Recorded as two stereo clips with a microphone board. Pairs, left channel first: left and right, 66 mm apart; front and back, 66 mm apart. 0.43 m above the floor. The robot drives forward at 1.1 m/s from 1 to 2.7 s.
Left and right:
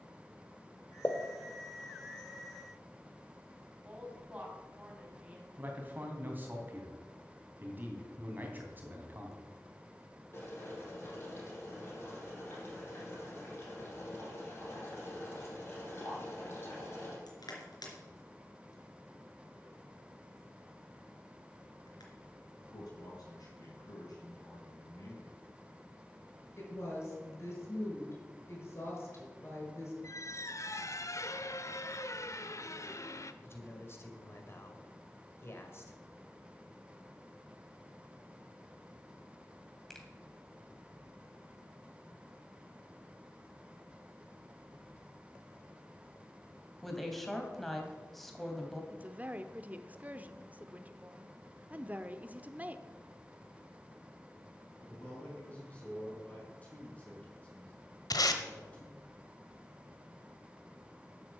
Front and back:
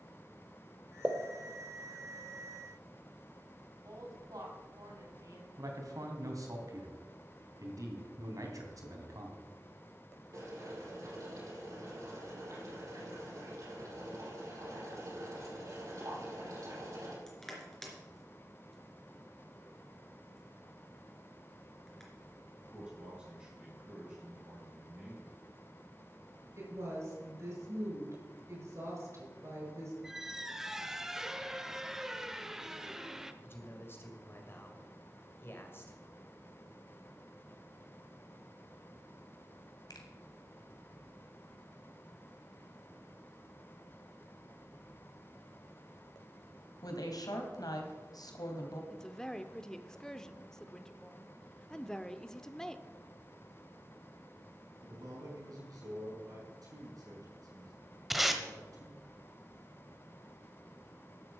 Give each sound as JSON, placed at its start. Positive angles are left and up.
{"t": 1.0, "sound": "a pop", "azimuth_deg": 135, "distance_m": 1.0}
{"t": 3.8, "sound": "a woman speaking", "azimuth_deg": -160, "distance_m": 3.5}
{"t": 5.6, "sound": "a man speaking", "azimuth_deg": -150, "distance_m": 3.0}
{"t": 10.3, "sound": "boiling", "azimuth_deg": 145, "distance_m": 6.5}
{"t": 17.3, "sound": "crushing", "azimuth_deg": 85, "distance_m": 3.5}
{"t": 22.6, "sound": "a man speaking", "azimuth_deg": 110, "distance_m": 4.0}
{"t": 26.6, "sound": "a woman speaking", "azimuth_deg": 135, "distance_m": 6.5}
{"t": 30.0, "sound": "a squeak", "azimuth_deg": 100, "distance_m": 0.7}
{"t": 33.4, "sound": "a man speaking", "azimuth_deg": 45, "distance_m": 2.0}
{"t": 39.9, "sound": "a finger snap", "azimuth_deg": 5, "distance_m": 2.0}
{"t": 46.8, "sound": "a woman speaking", "azimuth_deg": 0, "distance_m": 2.5}
{"t": 48.9, "sound": "a woman speaking", "azimuth_deg": -70, "distance_m": 0.7}
{"t": 54.8, "sound": "a man speaking", "azimuth_deg": 160, "distance_m": 5.5}
{"t": 58.1, "sound": "tape being pulled", "azimuth_deg": 95, "distance_m": 1.2}